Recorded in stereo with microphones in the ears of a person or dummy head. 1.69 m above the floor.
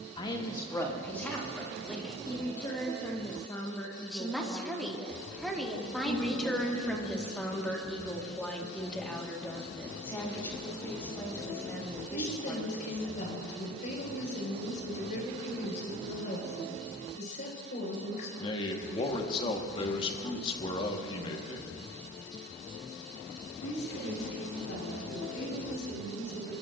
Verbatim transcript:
I am Miss Rowe, Catastrophe Lincoln. He returned from his somber eagle She must flight. hurry, hurry and find He returned from his somber eagle flight into outer darkness. Sandra took the three planes and Sandra reached them in the belt with fatal resemblance to the river community of the step forward. Nay, war itself bears fruits whereof he may pick.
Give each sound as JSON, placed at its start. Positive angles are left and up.
{"t": 0.2, "sound": "a man speaking", "side_deg": 30, "distance_m": 1.5}
{"t": 2.2, "sound": "a woman speaking", "side_deg": 20, "distance_m": 1.4}
{"t": 4.1, "sound": "a woman speaking", "side_deg": 0, "distance_m": 2.0}
{"t": 6.0, "sound": "a woman speaking", "side_deg": 5, "distance_m": 1.9}
{"t": 10.0, "sound": "a woman speaking", "side_deg": 10, "distance_m": 5.0}
{"t": 12.1, "sound": "a woman speaking", "side_deg": 50, "distance_m": 5.5}
{"t": 18.4, "sound": "a man speaking", "side_deg": 30, "distance_m": 1.7}
{"t": 23.6, "sound": "a woman speaking", "side_deg": 85, "distance_m": 5.5}